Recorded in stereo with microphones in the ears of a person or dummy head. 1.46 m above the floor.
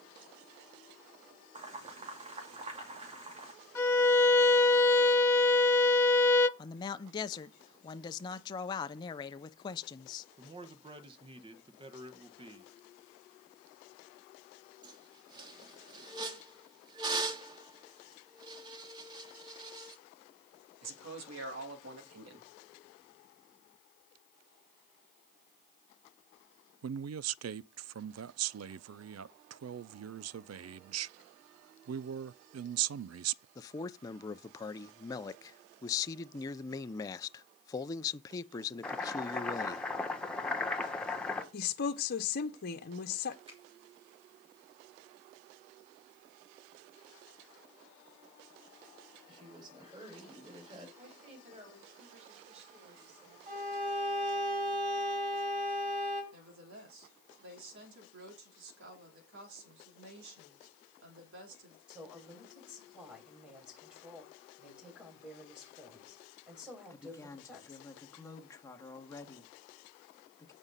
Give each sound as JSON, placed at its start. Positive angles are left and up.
{"t": 1.6, "sound": "boiling", "side_deg": -35, "distance_m": 2.5}
{"t": 3.8, "sound": "a violin", "side_deg": 10, "distance_m": 0.5}
{"t": 6.6, "sound": "a man speaking", "side_deg": 25, "distance_m": 0.6}
{"t": 10.4, "sound": "a man speaking", "side_deg": -30, "distance_m": 1.2}
{"t": 14.8, "sound": "a squeak", "side_deg": -25, "distance_m": 1.6}
{"t": 20.8, "sound": "a man speaking", "side_deg": -70, "distance_m": 3.0}
{"t": 26.8, "sound": "a man speaking", "side_deg": -80, "distance_m": 0.5}
{"t": 33.5, "sound": "a man speaking", "side_deg": 20, "distance_m": 0.5}
{"t": 38.8, "sound": "chopping", "side_deg": 5, "distance_m": 1.4}
{"t": 41.5, "sound": "a woman speaking", "side_deg": 55, "distance_m": 1.0}
{"t": 43.5, "sound": "a finger snap", "side_deg": -30, "distance_m": 3.0}
{"t": 49.3, "sound": "a woman speaking", "side_deg": -30, "distance_m": 5.0}
{"t": 51.0, "sound": "a woman speaking", "side_deg": -35, "distance_m": 8.5}
{"t": 53.5, "sound": "a violin", "side_deg": -55, "distance_m": 4.0}
{"t": 56.3, "sound": "a woman speaking", "side_deg": -70, "distance_m": 3.0}
{"t": 61.9, "sound": "a woman speaking", "side_deg": 0, "distance_m": 6.5}
{"t": 66.9, "sound": "a woman speaking", "side_deg": 15, "distance_m": 2.0}